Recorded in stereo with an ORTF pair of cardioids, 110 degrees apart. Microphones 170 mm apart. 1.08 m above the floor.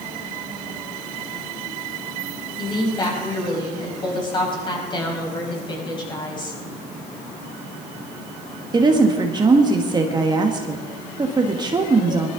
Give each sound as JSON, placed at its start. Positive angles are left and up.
{"t": 2.6, "sound": "a woman speaking", "azimuth_deg": 30, "distance_m": 5.5}
{"t": 8.7, "sound": "a woman speaking", "azimuth_deg": -25, "distance_m": 1.4}